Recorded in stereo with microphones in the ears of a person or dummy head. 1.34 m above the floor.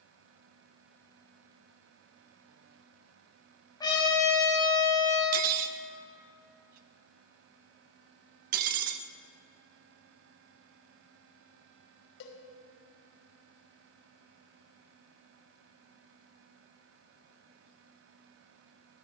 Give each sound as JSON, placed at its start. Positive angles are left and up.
{"t": 3.8, "sound": "a trumpet", "side_deg": 30, "distance_m": 4.0}
{"t": 5.3, "sound": "cutlery clinking", "side_deg": -55, "distance_m": 0.7}
{"t": 12.2, "sound": "a cowbell", "side_deg": 65, "distance_m": 1.5}